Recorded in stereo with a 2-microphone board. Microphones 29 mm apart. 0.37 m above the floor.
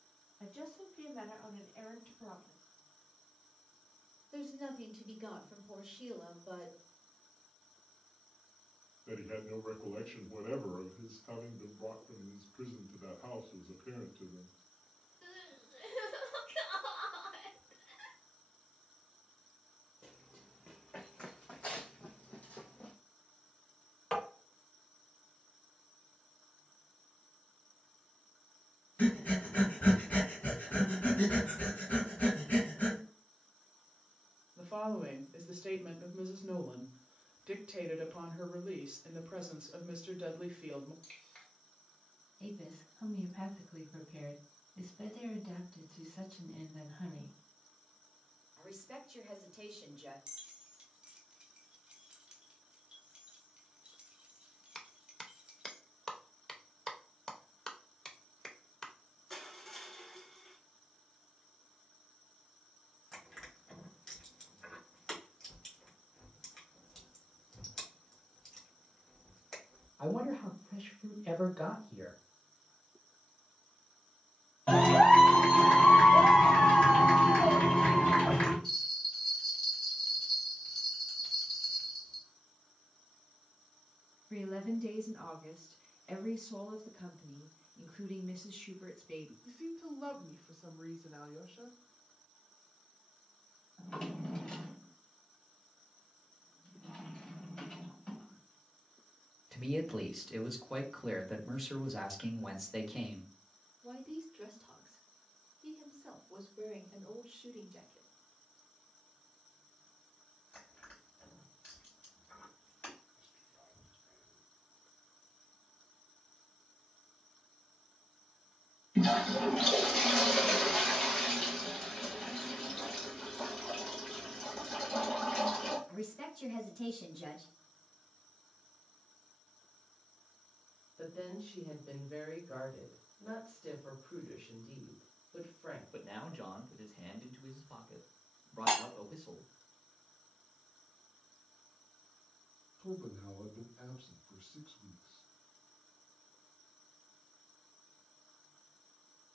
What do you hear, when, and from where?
0.4 s a woman speaking: 20° left (ahead or behind), 2 m; by 2.6 s 55° left (ahead or behind), 2.5 m
4.3 s a woman speaking: 10° right (ahead or behind), 1.1 m
9.1 s a man speaking: 40° left (ahead or behind), 2.5 m
15.2 s crying: 40° left (ahead or behind), 1.7 m
20.0 s running footsteps: 25° left (ahead or behind), 1.5 m; by 22.9 s 60° left (ahead or behind), 0.8 m
24.1 s tapping: 35° left (ahead or behind), 1.2 m
29.0 s breathing: 80° left, 1.5 m
34.6 s a woman speaking: 35° right (ahead or behind), 1.1 m
41.0 s dripping: 30° left (ahead or behind), 1.6 m
42.4 s a woman speaking: 15° left (ahead or behind), 2 m
48.6 s a woman speaking: 10° right (ahead or behind), 1.2 m
50.3 s keys jangling: 30° right (ahead or behind), 1.0 m
54.8 s a clap: 25° left (ahead or behind), 0.7 m
59.3 s crushing: 15° left (ahead or behind), 1.2 m
63.1 s crushing: 20° left (ahead or behind), 1.8 m
70.0 s a man speaking: centre (ahead or behind), 1.1 m
74.7 s a clap: 55° left (ahead or behind), 2.5 m
78.6 s a bell: 15° left (ahead or behind), 1.4 m
84.3 s a woman speaking: 15° left (ahead or behind), 2.5 m
89.4 s a woman speaking: 10° right (ahead or behind), 0.8 m
93.8 s a drawer: 35° left (ahead or behind), 1.3 m
99.5 s a man speaking: 5° left (ahead or behind), 0.9 m
103.8 s a woman speaking: 20° right (ahead or behind), 1.0 m
110.5 s crushing: 60° left (ahead or behind), 2.5 m
113.2 s whispering: 20° right (ahead or behind), 1.3 m
119.0 s a toilet flushing: 25° left (ahead or behind), 2 m
125.9 s a woman speaking: 15° left (ahead or behind), 2 m
131.0 s a woman speaking: 10° left (ahead or behind), 1.7 m
135.9 s a man speaking: 15° left (ahead or behind), 0.9 m
138.7 s breaking glass: 45° left (ahead or behind), 1.7 m
142.8 s a man speaking: 25° left (ahead or behind), 2 m